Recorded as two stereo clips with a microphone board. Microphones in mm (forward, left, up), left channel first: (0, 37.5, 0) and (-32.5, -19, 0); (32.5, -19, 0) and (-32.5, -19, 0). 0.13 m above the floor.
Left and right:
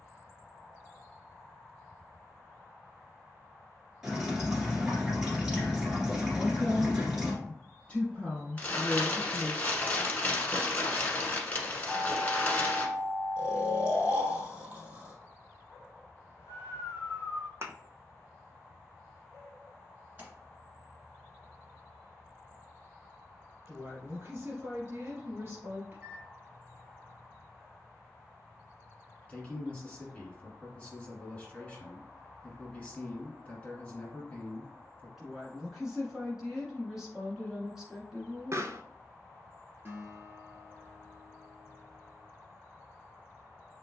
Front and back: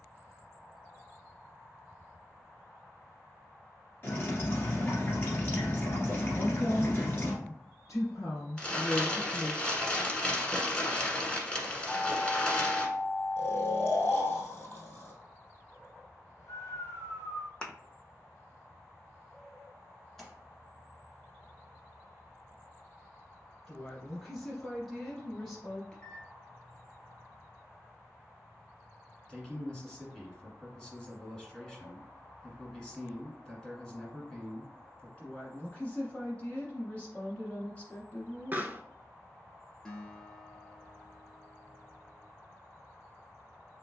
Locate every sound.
4.0 s dripping: 45° right, 2.0 m
6.3 s a woman speaking: 5° right, 2.5 m
8.6 s crumpling: 50° left, 1.1 m
11.9 s an alarm: 25° left, 2 m
13.4 s snoring: 50° right, 2.5 m
17.6 s a thud: 75° right, 0.7 m
20.2 s a splash: 80° right, 2 m
23.7 s a woman speaking: 75° right, 1.9 m
25.9 s a microwave: 70° right, 1.9 m
29.3 s a man speaking: 60° left, 1.6 m
35.2 s a woman speaking: 45° right, 1.7 m
38.5 s a pop: 130° right, 0.5 m
39.9 s a guitar: 75° right, 0.9 m